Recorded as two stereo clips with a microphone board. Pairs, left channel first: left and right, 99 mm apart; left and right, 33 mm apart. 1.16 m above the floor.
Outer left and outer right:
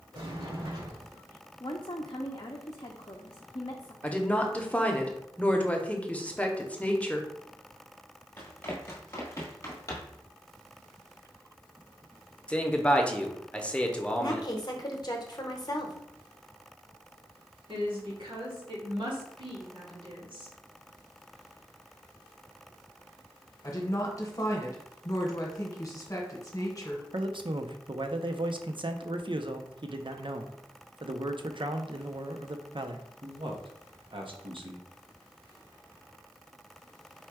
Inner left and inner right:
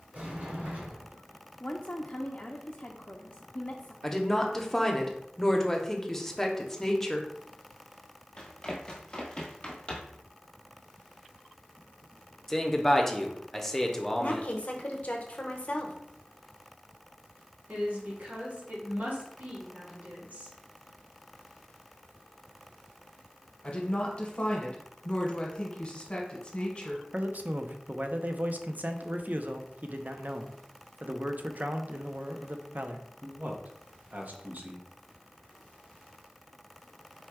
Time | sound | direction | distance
0.1 | a sliding door | 55° right (ahead or behind) | 2.5 m
1.6 | a woman speaking | 50° left (ahead or behind) | 0.5 m
4.0 | a woman speaking | 15° left (ahead or behind) | 0.7 m
8.4 | running footsteps | 20° left (ahead or behind) | 1.2 m
12.5 | a man speaking | 10° left (ahead or behind) | 0.7 m
14.1 | a woman speaking | 45° left (ahead or behind) | 0.9 m
17.7 | a woman speaking | 55° right (ahead or behind) | 1.8 m
23.6 | a woman speaking | 35° left (ahead or behind) | 1.1 m
27.1 | a man speaking | 55° right (ahead or behind) | 0.5 m
33.2 | a man speaking | 60° right (ahead or behind) | 0.8 m